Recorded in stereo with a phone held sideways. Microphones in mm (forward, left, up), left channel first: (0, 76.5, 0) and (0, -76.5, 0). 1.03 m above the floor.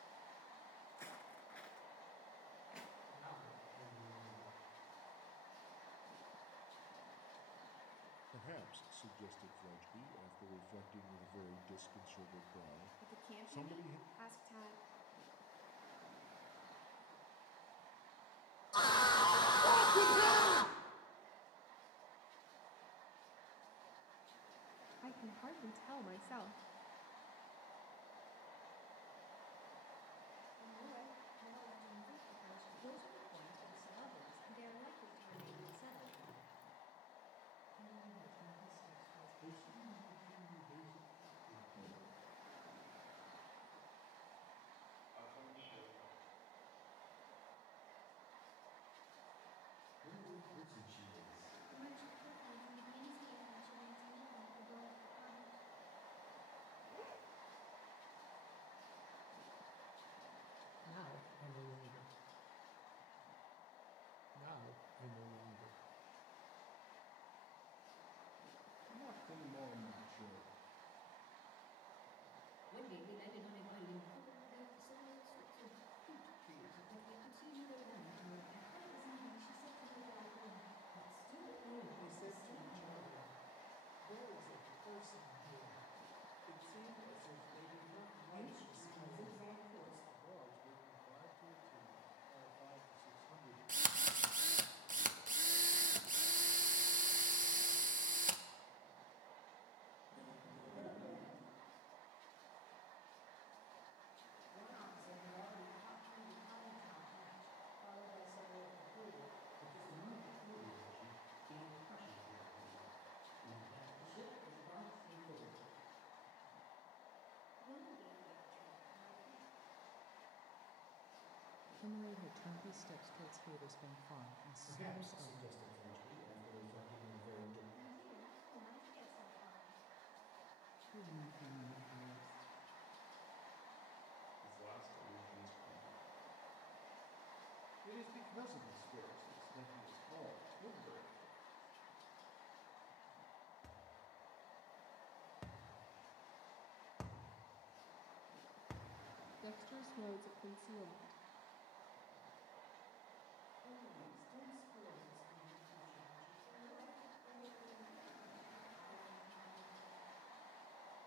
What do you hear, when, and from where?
0.9 s footsteps: 20° left (ahead or behind), 1.0 m; by 3.0 s 5° right (ahead or behind), 1.3 m
3.1 s a man speaking: 80° right, 3 m
8.3 s a man speaking: 55° left (ahead or behind), 0.6 m
13.0 s a woman speaking: 10° left (ahead or behind), 1.1 m
18.7 s a scream: 30° left (ahead or behind), 0.7 m
25.0 s a woman speaking: 15° left (ahead or behind), 0.8 m
30.6 s a woman speaking: 65° right (ahead or behind), 1.7 m
32.8 s a woman speaking: 60° left (ahead or behind), 1.5 m
35.3 s dripping: 10° right (ahead or behind), 0.8 m
37.7 s a woman speaking: 65° left (ahead or behind), 5.5 m
39.4 s a man speaking: 60° left (ahead or behind), 2 m
41.7 s a man speaking: 25° right (ahead or behind), 4.5 m
45.1 s a man speaking: 75° right (ahead or behind), 5 m
50.0 s a man speaking: 75° right (ahead or behind), 3 m
51.7 s a woman speaking: 60° right (ahead or behind), 1.9 m
56.9 s a zipper: 15° right (ahead or behind), 0.6 m
60.9 s a man speaking: 45° left (ahead or behind), 0.8 m
64.3 s a man speaking: 70° right (ahead or behind), 0.5 m
68.9 s a man speaking: 20° right (ahead or behind), 0.9 m
72.7 s a woman speaking: 85° left, 2.5 m
78.7 s a woman speaking: 20° left (ahead or behind), 6.5 m
82.0 s a woman speaking: 55° left (ahead or behind), 2.5 m
88.3 s a woman speaking: centre (ahead or behind), 5.5 m
90.1 s a man speaking: 15° left (ahead or behind), 1.8 m
93.7 s a drill: 60° right (ahead or behind), 0.6 m
100.1 s laughter: 80° right, 2.5 m
104.5 s a woman speaking: 5° right (ahead or behind), 4.5 m
109.6 s a man speaking: 75° right (ahead or behind), 3 m
114.0 s a man speaking: 75° right (ahead or behind), 5 m
117.6 s a woman speaking: 45° right (ahead or behind), 2.5 m
121.8 s a woman speaking: 25° right (ahead or behind), 0.5 m
124.7 s a man speaking: 50° right (ahead or behind), 3.5 m
127.7 s a woman speaking: 30° left (ahead or behind), 5.5 m
130.9 s a woman speaking: 70° left (ahead or behind), 1.3 m
134.4 s a man speaking: 55° left (ahead or behind), 1.5 m
137.8 s a man speaking: 60° right (ahead or behind), 1.2 m
143.6 s a thud: centre (ahead or behind), 0.9 m
149.4 s a woman speaking: 25° left (ahead or behind), 0.8 m
153.6 s a woman speaking: 30° right (ahead or behind), 4.5 m
156.4 s a woman speaking: 65° right (ahead or behind), 7 m